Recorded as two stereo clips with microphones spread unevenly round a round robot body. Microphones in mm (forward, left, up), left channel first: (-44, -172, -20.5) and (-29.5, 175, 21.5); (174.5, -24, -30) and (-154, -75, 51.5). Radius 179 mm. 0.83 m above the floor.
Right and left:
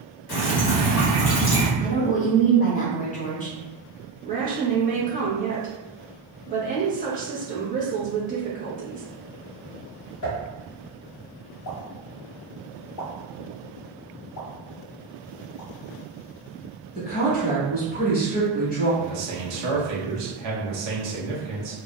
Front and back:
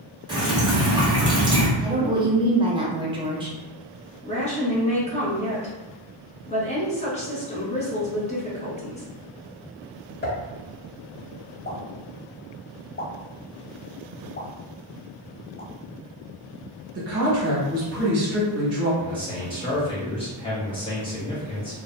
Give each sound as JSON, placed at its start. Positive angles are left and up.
{"t": 0.3, "sound": "dripping", "azimuth_deg": -85, "distance_m": 1.0}
{"t": 1.8, "sound": "a woman speaking", "azimuth_deg": -85, "distance_m": 0.6}
{"t": 4.2, "sound": "a woman speaking", "azimuth_deg": 25, "distance_m": 0.8}
{"t": 10.2, "sound": "a pop", "azimuth_deg": -60, "distance_m": 0.9}
{"t": 16.9, "sound": "a woman speaking", "azimuth_deg": -130, "distance_m": 1.1}
{"t": 19.0, "sound": "a man speaking", "azimuth_deg": 60, "distance_m": 0.8}